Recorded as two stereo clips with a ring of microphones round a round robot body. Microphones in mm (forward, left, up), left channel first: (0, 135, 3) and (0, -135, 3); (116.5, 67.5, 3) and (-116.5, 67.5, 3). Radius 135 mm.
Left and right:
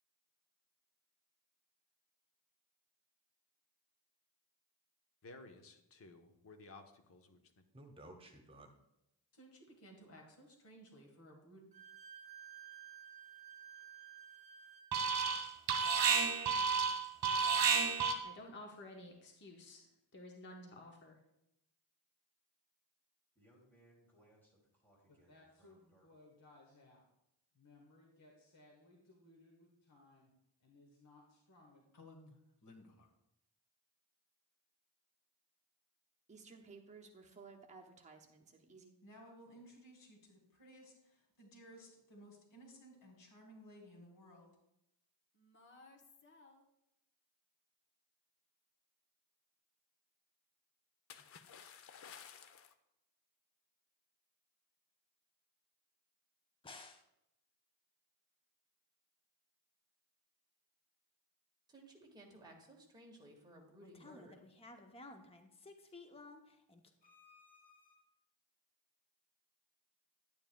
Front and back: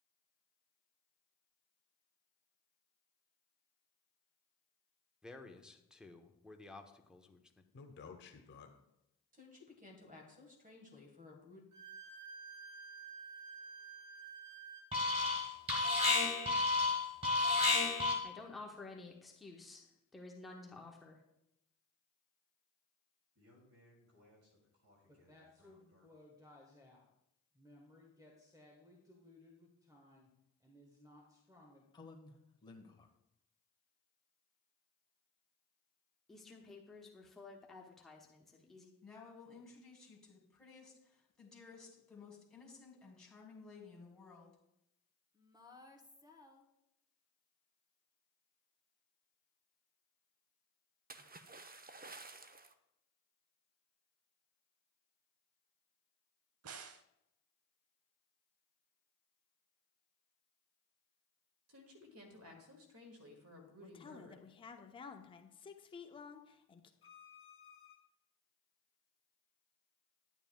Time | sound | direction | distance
5.2 | a man speaking | 95° left | 0.9 m
7.7 | a man speaking | 25° right | 1.1 m
9.3 | a woman speaking | 125° left | 2.5 m
11.7 | a violin | 155° right | 2 m
14.9 | an alarm | 110° right | 1.3 m
18.2 | a woman speaking | 90° left | 1.1 m
23.4 | a man speaking | 175° left | 3 m
25.1 | a woman speaking | 105° left | 1.5 m
31.9 | a man speaking | 70° left | 1.8 m
36.3 | a woman speaking | 85° right | 0.9 m
39.0 | a woman speaking | 85° left | 3.5 m
45.3 | a woman speaking | 115° left | 1.4 m
51.1 | a splash | 130° left | 0.6 m
56.6 | a crack | 160° left | 0.6 m
61.7 | a woman speaking | 165° right | 1.7 m
63.8 | a woman speaking | 45° left | 0.8 m
67.0 | a violin | 30° left | 1.7 m